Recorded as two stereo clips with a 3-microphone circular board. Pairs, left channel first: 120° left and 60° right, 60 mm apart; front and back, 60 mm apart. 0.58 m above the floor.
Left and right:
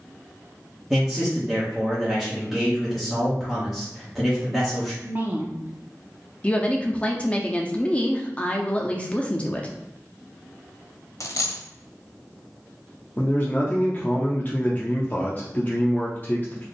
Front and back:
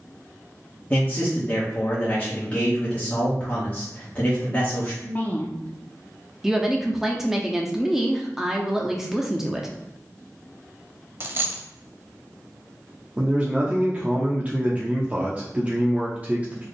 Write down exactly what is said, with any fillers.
They insisted, therefore, that I should engage with a solemn promise that if the vessel should— Man. If you have any complaint to make against me, I will at least listen to it. When there is nothing in common between the dream thought, the dream work takes the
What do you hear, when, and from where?
0.9 s a man speaking: 25° left, 1.2 m
5.0 s a woman speaking: 35° right, 0.8 m
6.4 s a woman speaking: 110° left, 0.6 m
11.2 s a dropped coin: 135° left, 0.6 m
13.2 s a man speaking: 140° left, 0.7 m